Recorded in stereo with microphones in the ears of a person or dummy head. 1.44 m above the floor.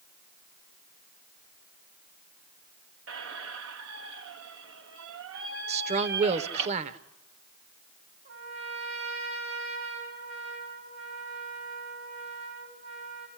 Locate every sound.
3.1 s a squeak: 65° right (ahead or behind), 1.6 m
5.7 s a woman speaking: 45° right (ahead or behind), 0.8 m
8.2 s a trumpet: 80° right, 7 m